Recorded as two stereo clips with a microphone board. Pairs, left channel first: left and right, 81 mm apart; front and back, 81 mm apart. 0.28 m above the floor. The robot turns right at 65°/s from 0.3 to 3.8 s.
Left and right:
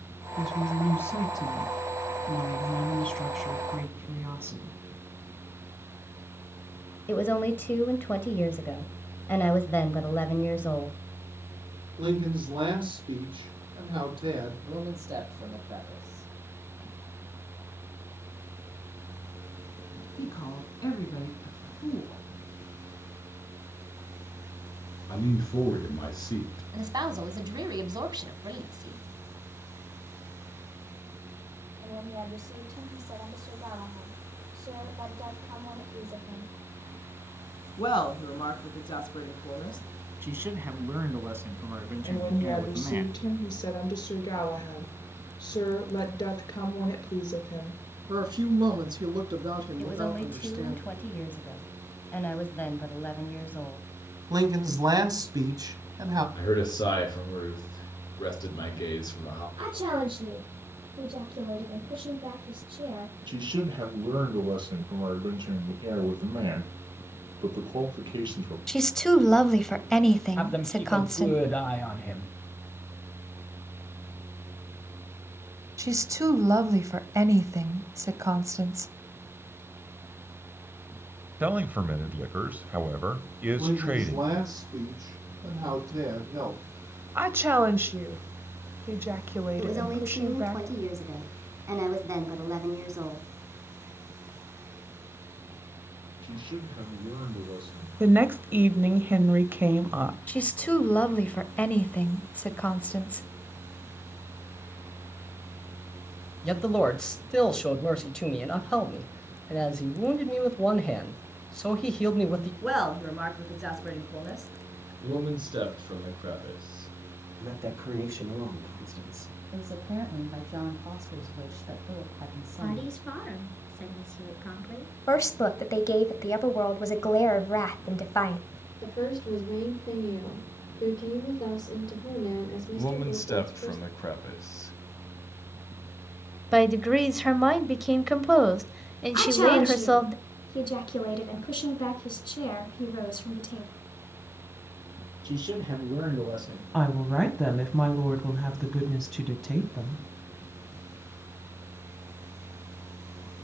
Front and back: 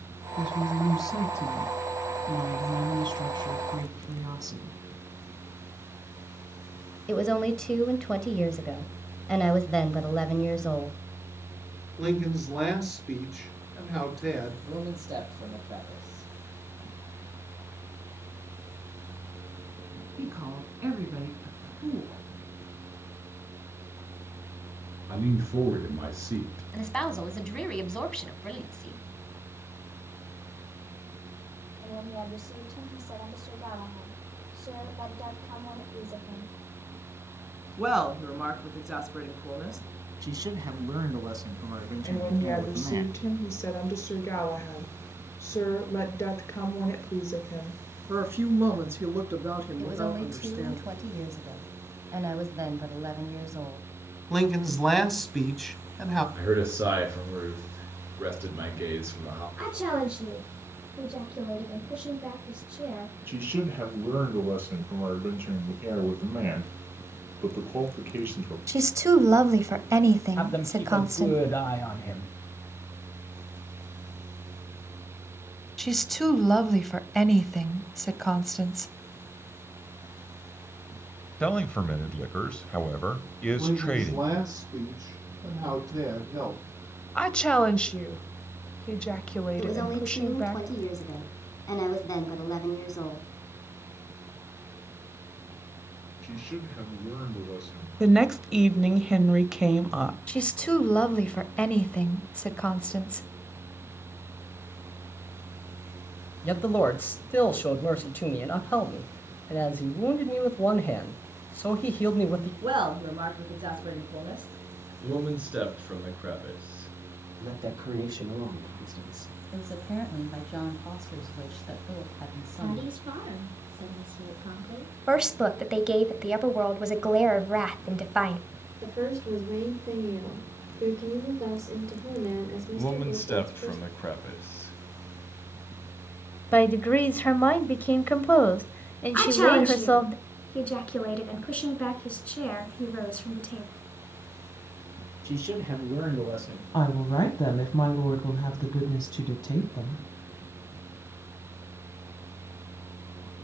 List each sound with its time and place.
0.3 s a woman speaking: 15° right, 2.5 m; by 4.8 s 150° right, 2.5 m
7.1 s a woman speaking: 70° left, 1.0 m
12.0 s a man speaking: 95° right, 5.5 m
14.7 s a man speaking: 135° right, 6.5 m
20.2 s a woman speaking: 125° left, 2.5 m
25.1 s a man speaking: 130° left, 4 m
26.7 s a woman speaking: 80° right, 2.5 m
31.8 s a woman speaking: 135° right, 7.5 m
37.8 s a woman speaking: 95° left, 2.5 m
40.2 s a man speaking: 150° right, 1.9 m
42.0 s a woman speaking: 55° left, 3.5 m
48.1 s a woman speaking: 120° right, 3 m
49.8 s a woman speaking: 150° left, 1.7 m
54.3 s a man speaking: 90° right, 2.5 m
56.4 s a man speaking: 120° left, 5 m
59.6 s a woman speaking: 105° right, 4.5 m
63.3 s a man speaking: 115° right, 6.5 m
68.7 s a woman speaking: 170° left, 1.1 m
70.4 s a man speaking: 25° left, 1.3 m
75.8 s a woman speaking: 90° right, 1.1 m
81.4 s a man speaking: 60° right, 0.9 m
83.6 s a man speaking: 140° right, 6 m
87.2 s a woman speaking: 70° right, 1.1 m
89.6 s a woman speaking: 40° right, 2.5 m
96.2 s a man speaking: 100° right, 5.5 m
98.0 s a woman speaking: 110° right, 1.0 m
100.3 s a woman speaking: 50° left, 1.0 m
106.4 s a man speaking: 20° left, 1.1 m
112.6 s a woman speaking: straight behind, 4 m
115.0 s a man speaking: 110° right, 4.5 m
117.4 s a woman speaking: 140° right, 6 m
119.5 s a woman speaking: 85° right, 1.5 m
122.6 s a woman speaking: 170° left, 4 m
125.1 s a woman speaking: 100° left, 1.3 m
128.8 s a woman speaking: 125° left, 5.5 m
132.8 s a man speaking: 50° left, 1.3 m
136.5 s a woman speaking: 10° right, 1.0 m
139.1 s a woman speaking: 70° left, 3 m
145.2 s a man speaking: 125° right, 6 m
146.7 s a woman speaking: 5° left, 1.7 m